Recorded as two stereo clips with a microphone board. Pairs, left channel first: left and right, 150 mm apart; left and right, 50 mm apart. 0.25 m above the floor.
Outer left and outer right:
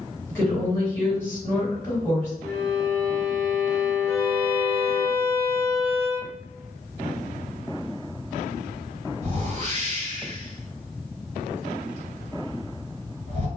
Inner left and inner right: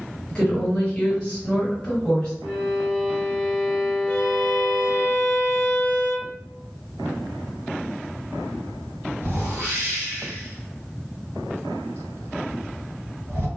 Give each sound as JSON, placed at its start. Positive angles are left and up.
{"t": 0.3, "sound": "a woman speaking", "side_deg": 20, "distance_m": 1.8}
{"t": 2.4, "sound": "a violin", "side_deg": 5, "distance_m": 0.5}
{"t": 4.1, "sound": "a violin", "side_deg": 20, "distance_m": 0.9}
{"t": 9.2, "sound": "a whoosh", "side_deg": -50, "distance_m": 1.9}